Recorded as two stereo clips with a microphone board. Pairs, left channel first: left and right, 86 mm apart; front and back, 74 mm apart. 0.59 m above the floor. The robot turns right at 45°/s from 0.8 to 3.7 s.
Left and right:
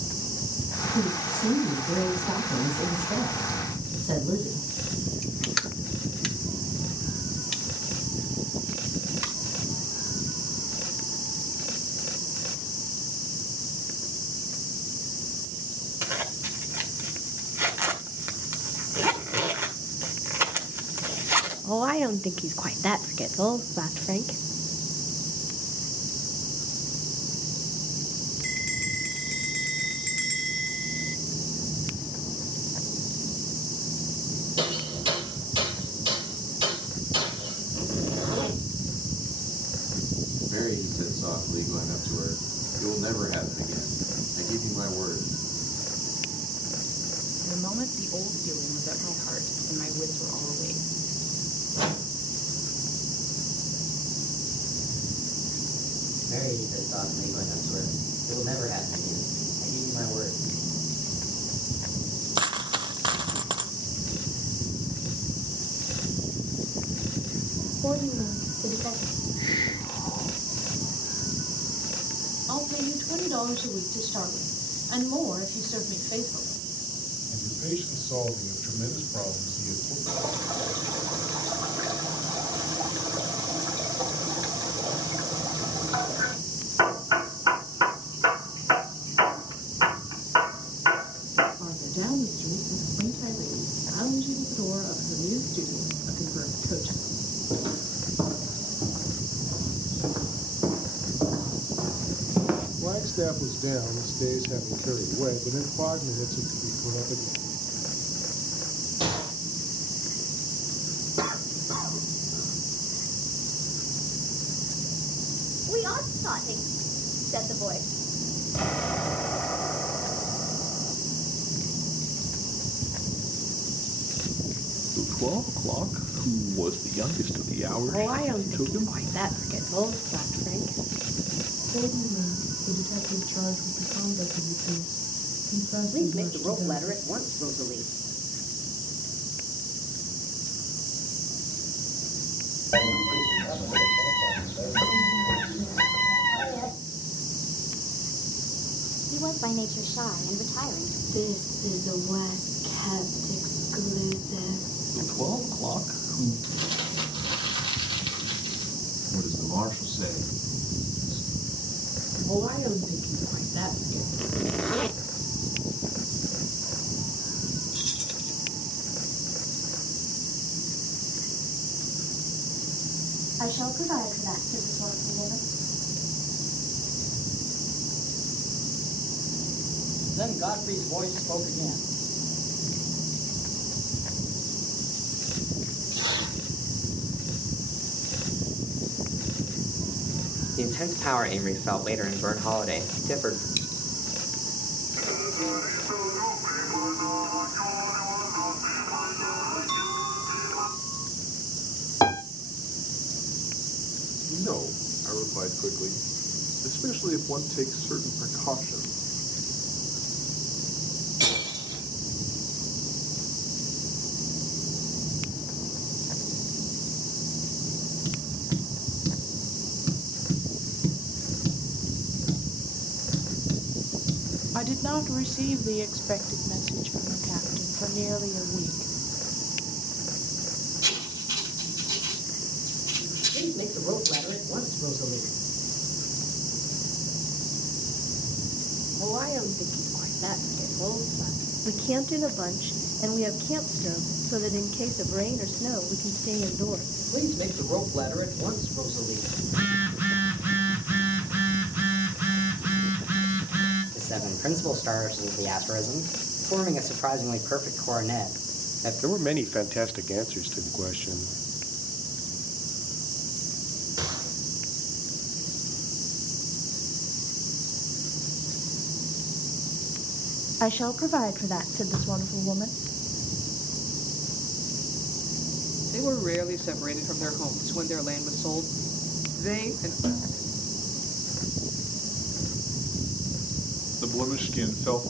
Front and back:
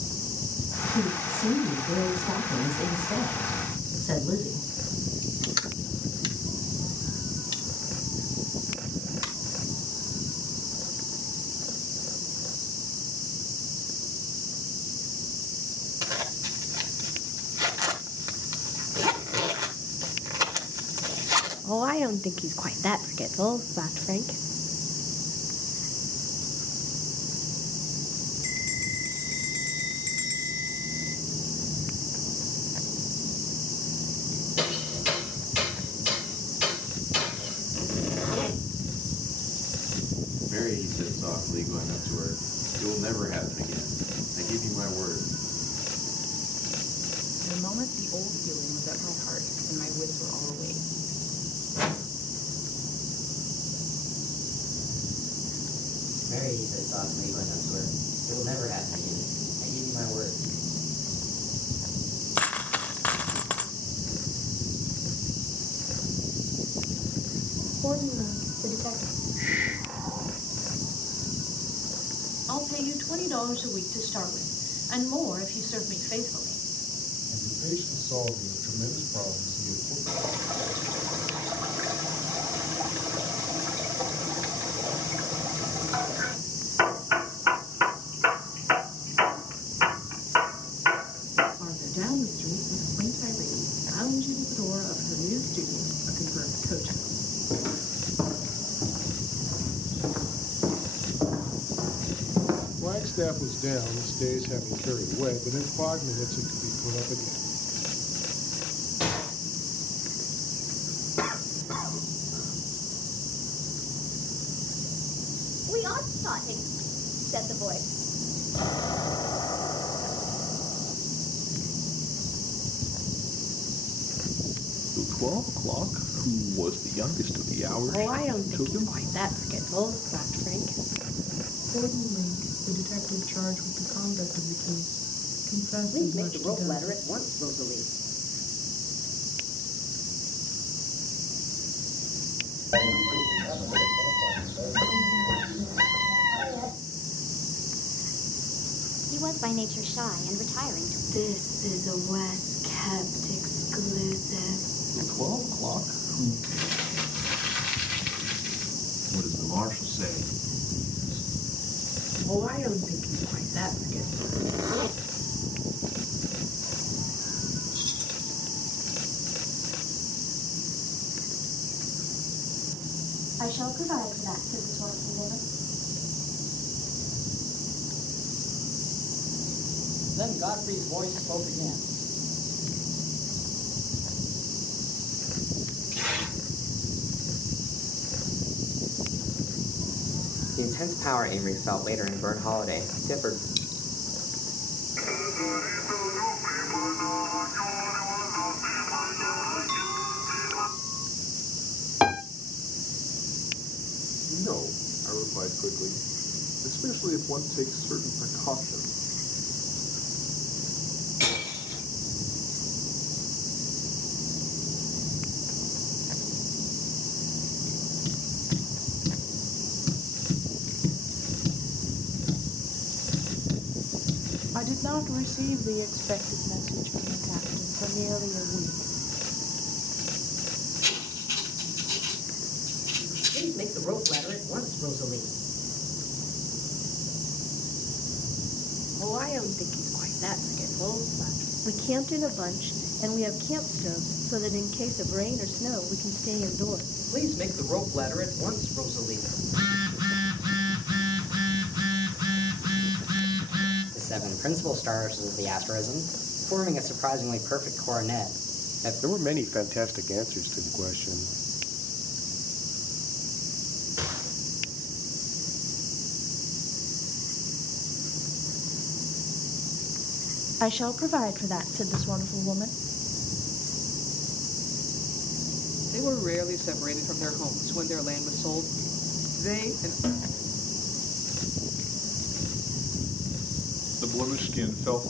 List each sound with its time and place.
0.9 s a woman speaking: 145° left, 3.5 m; by 4.7 s 90° right, 3.5 m
5.2 s crushing: 175° left, 1.8 m
9.2 s a ringtone: 145° right, 3.5 m
16.0 s a zipper: 150° right, 1.7 m
21.6 s a woman speaking: 150° right, 0.6 m
28.4 s a bell: straight behind, 1.5 m
34.6 s hammering: 105° right, 8 m
37.7 s a zipper: 90° right, 4 m
40.5 s a man speaking: 125° right, 5 m
47.4 s a woman speaking: 15° right, 1.2 m
51.8 s a whoosh: 105° right, 8 m
56.3 s a man speaking: 140° right, 4 m
62.4 s a dropped coin: 70° right, 0.8 m
67.8 s a woman speaking: 140° right, 2.5 m
69.1 s a hiss: 115° left, 1.0 m
72.5 s a woman speaking: 75° right, 3 m
77.3 s a man speaking: 175° right, 3 m
80.1 s dripping: 130° right, 2.5 m
85.9 s hammering: 125° right, 5.5 m
91.6 s a woman speaking: 115° right, 9 m
97.5 s footsteps: 110° right, 5 m; by 102.7 s 170° right, 0.9 m
102.8 s a man speaking: 80° right, 1.2 m
109.0 s a gunshot: 105° right, 5.5 m
111.2 s a cough: 70° right, 2 m
115.7 s a woman speaking: 145° right, 2 m
118.5 s an explosion: 15° left, 1.4 m
125.0 s a man speaking: 140° right, 0.8 m
127.9 s a woman speaking: 120° right, 1.3 m
131.7 s a woman speaking: 75° right, 3.5 m
135.9 s a woman speaking: 35° right, 1.6 m
142.7 s a scream: 145° left, 2 m
149.1 s a woman speaking: 105° left, 1.0 m
151.1 s a woman speaking: 95° right, 5.5 m
154.9 s a man speaking: 165° right, 3 m
156.4 s crumpling: 100° right, 5.5 m
159.1 s a man speaking: 115° right, 7 m
162.2 s a woman speaking: 100° right, 6 m
164.2 s a zipper: 170° left, 0.8 m
167.7 s keys jangling: 175° right, 2.5 m
173.4 s a woman speaking: 145° right, 4 m
180.2 s a man speaking: 170° right, 2.5 m
185.9 s tearing paper: 110° right, 8.5 m
190.6 s a man speaking: 10° left, 1.4 m
193.6 s a dropped coin: 30° right, 1.5 m
195.0 s singing: 85° right, 3 m
199.7 s a clink: 130° right, 2 m
202.0 s a piano: 105° left, 1.0 m
204.3 s a man speaking: 25° left, 1.0 m
211.2 s breaking glass: 130° right, 4.5 m
218.1 s tapping: 140° right, 3.5 m
224.5 s a woman speaking: 175° right, 1.0 m
230.8 s writing: 135° right, 3.5 m
233.3 s a woman speaking: 120° right, 7.5 m
238.9 s a woman speaking: 70° right, 1.8 m
241.7 s a woman speaking: 135° right, 0.8 m
247.1 s a woman speaking: 100° right, 3 m
249.5 s a phone buzzing: 155° right, 1.7 m
253.9 s a man speaking: 135° right, 1.7 m
259.0 s a man speaking: 160° right, 0.7 m
264.0 s a gunshot: 130° right, 1.5 m
270.6 s a woman speaking: 100° left, 0.6 m
271.9 s a thud: 125° right, 6.5 m
275.9 s a man speaking: 35° left, 0.9 m
280.0 s a snare drum: 85° right, 2.5 m
284.0 s a man speaking: 150° left, 1.1 m